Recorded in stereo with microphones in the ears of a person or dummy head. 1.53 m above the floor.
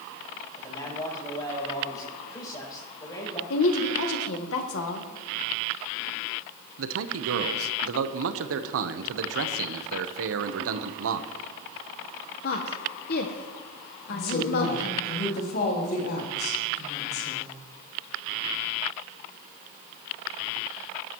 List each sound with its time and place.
0.6 s a man speaking: 20° left (ahead or behind), 7 m
3.5 s a woman speaking: 80° left, 2 m
6.8 s a man speaking: 80° right, 1.0 m
12.4 s a woman speaking: 55° left (ahead or behind), 1.1 m
14.1 s a woman speaking: 55° left (ahead or behind), 3 m